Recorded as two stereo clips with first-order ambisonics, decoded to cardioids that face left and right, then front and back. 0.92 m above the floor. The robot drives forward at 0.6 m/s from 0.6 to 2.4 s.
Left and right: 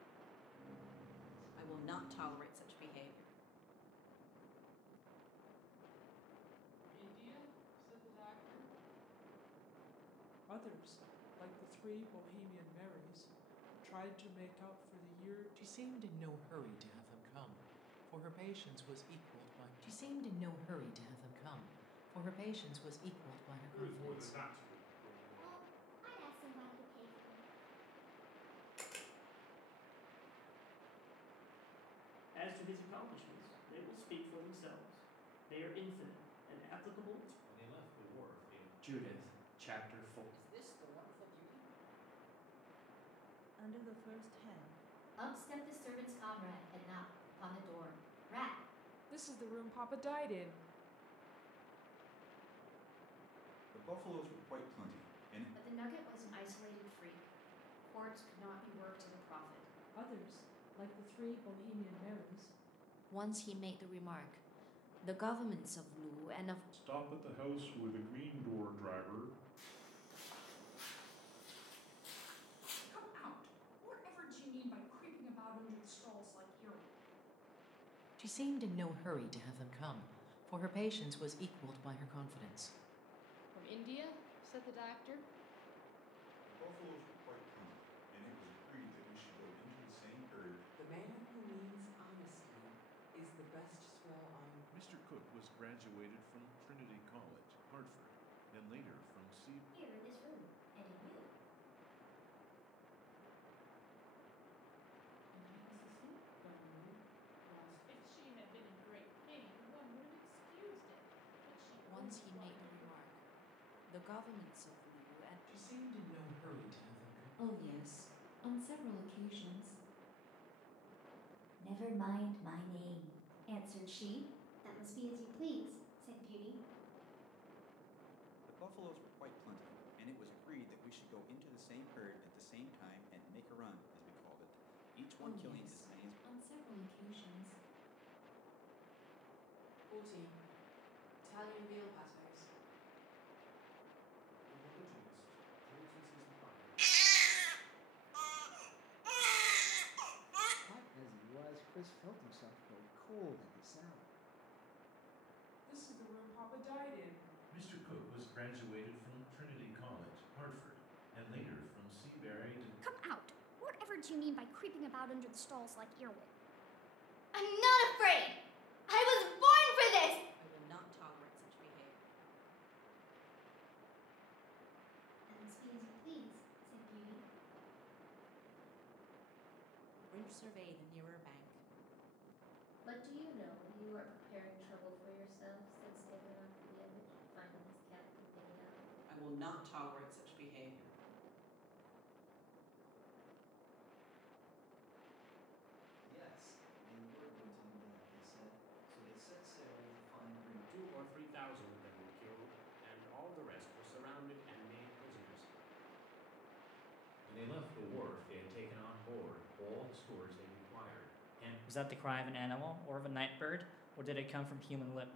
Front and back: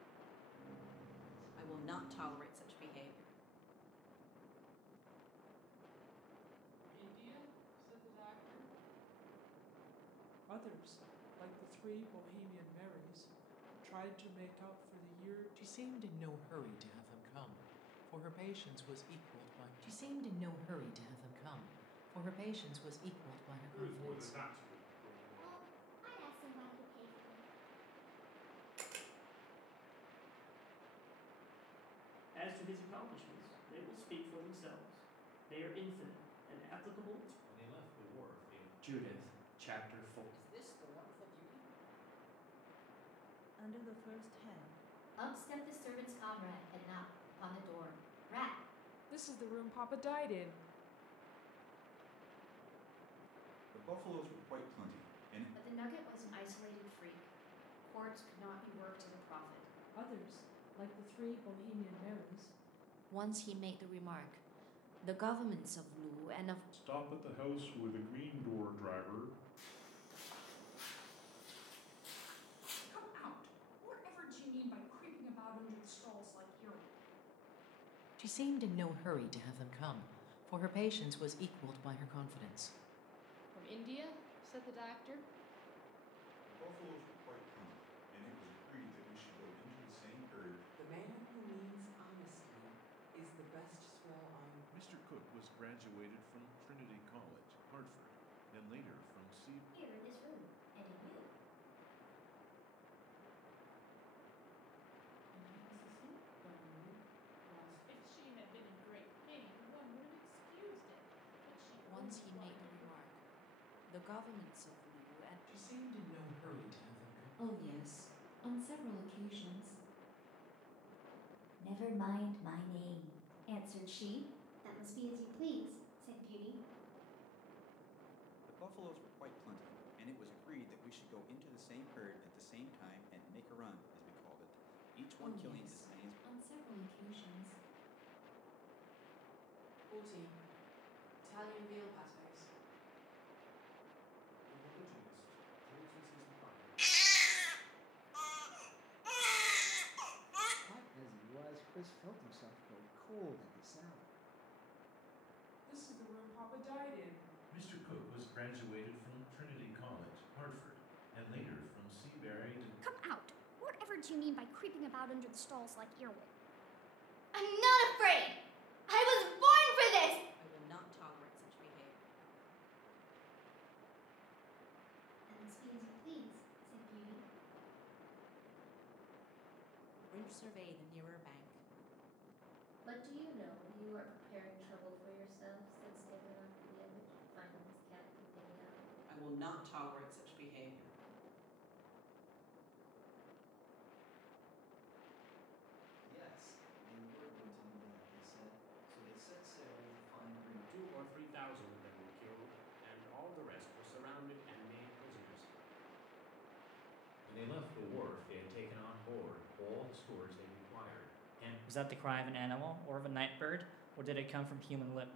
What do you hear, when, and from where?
1.6 s a woman speaking: 55° left, 1.0 m; by 3.3 s 90° left, 0.8 m
6.8 s a woman speaking: 165° left, 3.5 m
10.5 s a woman speaking: 150° left, 1.1 m
15.6 s a woman speaking: 45° right, 0.7 m
19.8 s a woman speaking: 130° left, 0.7 m
23.7 s a man speaking: 95° left, 4 m
25.4 s a woman speaking: 135° right, 1.2 m
28.8 s a camera shutter: 170° left, 1.5 m
32.3 s a man speaking: 85° left, 3 m
37.5 s a man speaking: 75° left, 3.5 m
38.8 s a man speaking: 160° right, 1.8 m
40.3 s a man speaking: 85° right, 2 m
43.6 s a woman speaking: 75° right, 0.8 m
45.2 s a woman speaking: 5° left, 3 m
49.1 s a woman speaking: 10° right, 0.6 m
53.7 s a man speaking: 175° left, 1.6 m
55.5 s a woman speaking: 30° left, 2 m
60.0 s a woman speaking: 40° left, 1.1 m
63.1 s a woman speaking: 175° left, 0.6 m
66.7 s a man speaking: 35° right, 1.4 m
69.6 s footsteps: 40° left, 3 m; by 72.8 s 65° left, 1.7 m
72.9 s a woman speaking: 25° left, 3.5 m
78.2 s a woman speaking: straight ahead, 0.7 m
83.5 s a woman speaking: 95° left, 1.0 m
86.5 s a man speaking: 80° left, 4 m
90.8 s a woman speaking: 150° left, 3 m
94.7 s a man speaking: 135° right, 0.8 m
99.7 s a woman speaking: 25° left, 4 m
105.3 s a woman speaking: 95° left, 1.7 m
107.9 s a woman speaking: 40° left, 1.6 m
111.9 s a woman speaking: 50° left, 0.8 m
115.5 s a woman speaking: 30° left, 3.5 m
117.4 s a woman speaking: 90° left, 1.4 m
121.6 s a woman speaking: 5° right, 1.4 m
124.6 s a woman speaking: 155° right, 1.7 m
128.5 s a man speaking: 60° left, 0.9 m
135.2 s a woman speaking: 50° left, 1.8 m
139.9 s a woman speaking: 90° left, 3 m
144.5 s a man speaking: 10° left, 3 m
146.8 s a baby crying: 90° right, 0.9 m
150.6 s a man speaking: 100° left, 0.6 m
155.7 s a woman speaking: 85° left, 4.5 m
157.5 s a man speaking: 15° left, 4.5 m
162.8 s a woman speaking: 145° right, 0.5 m
167.3 s a shout: 135° left, 1.1 m
170.4 s a woman speaking: 60° right, 1.2 m
175.3 s a woman speaking: 90° left, 4.5 m
180.1 s a woman speaking: 55° right, 0.9 m
182.8 s a woman speaking: 125° left, 2 m
189.1 s a woman speaking: 150° right, 2.5 m
196.0 s a man speaking: 10° left, 4.5 m
200.7 s a man speaking: 150° right, 2 m
207.2 s a man speaking: 5° left, 3.5 m
211.7 s a man speaking: 165° left, 0.6 m